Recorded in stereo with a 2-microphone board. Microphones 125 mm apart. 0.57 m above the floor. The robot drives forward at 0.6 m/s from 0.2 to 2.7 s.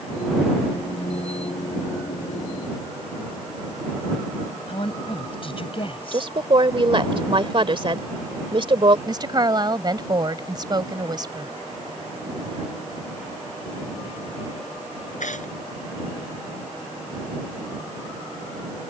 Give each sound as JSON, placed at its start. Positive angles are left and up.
{"t": 4.7, "sound": "a woman speaking", "side_deg": 50}
{"t": 6.1, "sound": "a woman speaking", "side_deg": -45}
{"t": 9.1, "sound": "a woman speaking", "side_deg": -35}
{"t": 15.2, "sound": "tearing paper", "side_deg": 85}